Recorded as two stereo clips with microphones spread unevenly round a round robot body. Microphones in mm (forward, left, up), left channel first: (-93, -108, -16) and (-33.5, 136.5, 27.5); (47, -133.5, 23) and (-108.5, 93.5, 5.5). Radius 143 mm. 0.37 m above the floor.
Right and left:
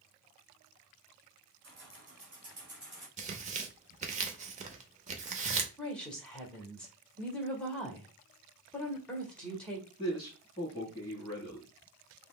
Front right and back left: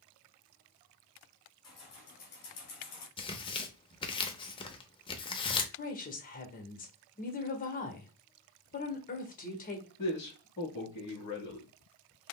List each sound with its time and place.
1.6 s keys jangling: 20° left, 2 m; by 3.1 s 20° right, 2 m
3.2 s tearing paper: 15° left, 0.5 m
5.8 s a woman speaking: 45° right, 1.1 m
10.0 s a man speaking: straight ahead, 3.5 m